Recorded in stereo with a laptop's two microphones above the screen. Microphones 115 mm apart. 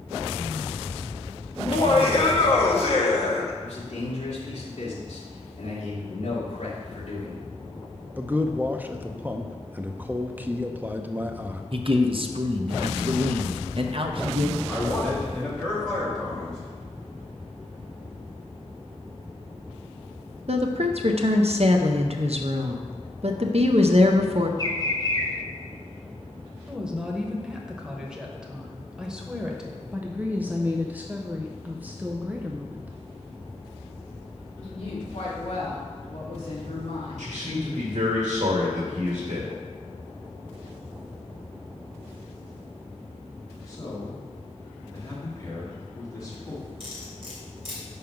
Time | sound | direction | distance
1.6 | laughter | 55° left (ahead or behind) | 1.2 m
3.6 | a man speaking | 75° left (ahead or behind) | 2.5 m
8.2 | a man speaking | 15° right (ahead or behind) | 0.7 m
11.7 | a man speaking | 50° right (ahead or behind) | 0.8 m
14.7 | a man speaking | 10° left (ahead or behind) | 2.5 m
20.5 | a woman speaking | 60° right (ahead or behind) | 0.7 m
24.6 | a bird | 35° left (ahead or behind) | 0.9 m
26.7 | a woman speaking | 5° right (ahead or behind) | 1.1 m
29.9 | a woman speaking | 15° right (ahead or behind) | 0.6 m
34.6 | a woman speaking | 60° left (ahead or behind) | 2.5 m
37.2 | a man speaking | 80° right | 1.7 m
43.7 | a man speaking | 30° left (ahead or behind) | 1.9 m
46.8 | cutlery clinking | 50° right (ahead or behind) | 2.5 m